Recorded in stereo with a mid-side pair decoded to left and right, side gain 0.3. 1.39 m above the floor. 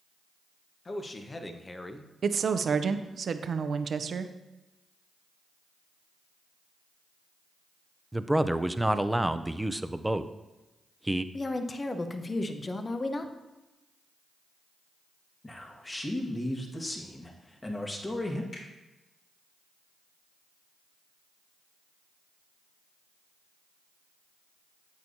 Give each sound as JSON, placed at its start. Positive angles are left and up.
{"t": 0.8, "sound": "a man speaking", "azimuth_deg": 45, "distance_m": 1.3}
{"t": 2.2, "sound": "a woman speaking", "azimuth_deg": -65, "distance_m": 0.7}
{"t": 8.1, "sound": "a man speaking", "azimuth_deg": -10, "distance_m": 0.6}
{"t": 11.3, "sound": "a woman speaking", "azimuth_deg": 35, "distance_m": 0.9}
{"t": 15.4, "sound": "a man speaking", "azimuth_deg": 30, "distance_m": 1.8}
{"t": 18.5, "sound": "a finger snap", "azimuth_deg": 65, "distance_m": 3.5}